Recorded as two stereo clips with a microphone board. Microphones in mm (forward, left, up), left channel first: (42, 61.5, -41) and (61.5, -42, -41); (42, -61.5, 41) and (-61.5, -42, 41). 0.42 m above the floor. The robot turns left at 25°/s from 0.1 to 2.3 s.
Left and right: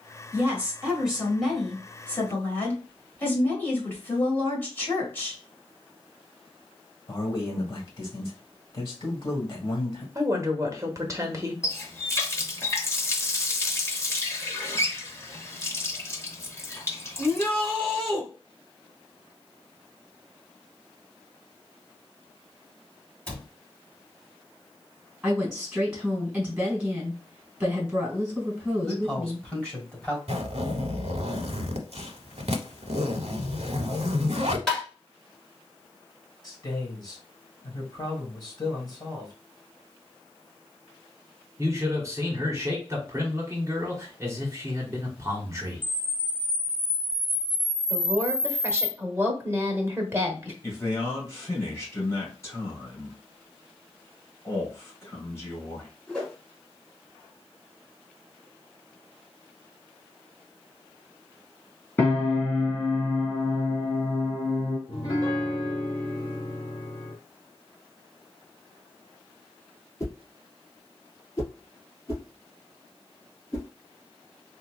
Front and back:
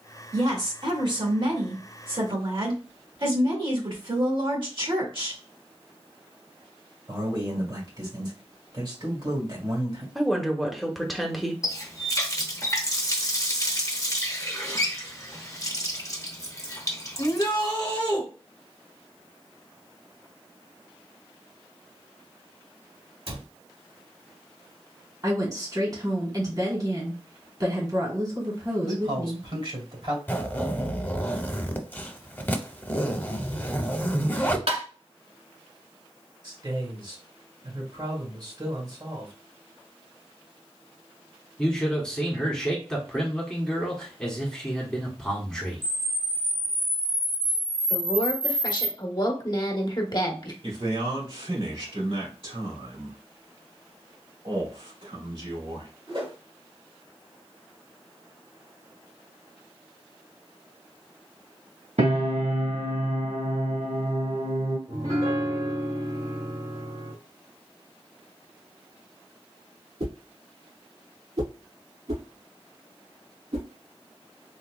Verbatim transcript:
"Yes, ever so many," said the lad. "As many as would fill a large church." Far away in the black distance, there still glowed that one time. I wonder what he'll pretend he... No! I went straight home and to bed again, but had brought little repose with me. Punctured the palate. Days, and her problem was still unsolved. You should have seen her shake the prim-looking girl as if she had been a palm tree. The roar of the freshet awoke Nan in her bed. If they aren't finished in that time, off comes your...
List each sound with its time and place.
0.3 s a woman speaking: 145° right, 1.9 m; by 5.4 s 165° left, 1.9 m
7.1 s a man speaking: 140° left, 1.9 m
10.2 s a woman speaking: 100° right, 0.9 m
11.6 s a running tap: 40° left, 0.8 m
17.2 s a shout: 30° left, 1.4 m
23.3 s a cupboard door: straight behind, 1.4 m
25.2 s a woman speaking: 160° right, 1.8 m
28.8 s a man speaking: straight behind, 2.0 m
30.3 s a zipper: 85° right, 0.7 m
34.7 s tapping: 175° right, 1.4 m
36.4 s a man speaking: 135° left, 1.9 m
41.6 s a man speaking: 85° right, 1.5 m
45.8 s a camera shutter: 85° left, 1.1 m
47.9 s a woman speaking: 25° right, 1.0 m
50.6 s a man speaking: 155° left, 2 m
56.1 s a whoosh: 175° right, 3 m
62.0 s a piano: 170° left, 1.5 m
64.9 s a piano: 145° left, 1.6 m
70.0 s a whoosh: 160° left, 2 m